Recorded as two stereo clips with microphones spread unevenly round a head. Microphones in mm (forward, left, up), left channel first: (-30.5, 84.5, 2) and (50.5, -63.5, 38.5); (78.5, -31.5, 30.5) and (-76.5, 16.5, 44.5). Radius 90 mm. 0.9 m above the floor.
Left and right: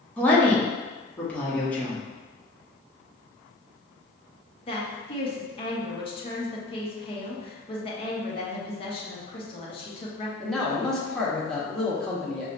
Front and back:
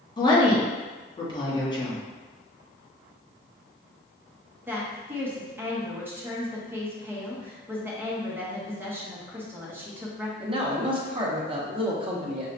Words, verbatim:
"Plenty," replied Ojo. That fiercest anger which turns the face pale was the anger that had possession of Crystal as she took refuge. And now I must part with that little company at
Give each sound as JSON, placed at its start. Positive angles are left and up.
{"t": 0.2, "sound": "a woman speaking", "azimuth_deg": 45, "distance_m": 1.2}
{"t": 4.7, "sound": "a woman speaking", "azimuth_deg": 85, "distance_m": 1.1}
{"t": 10.4, "sound": "a man speaking", "azimuth_deg": 175, "distance_m": 0.8}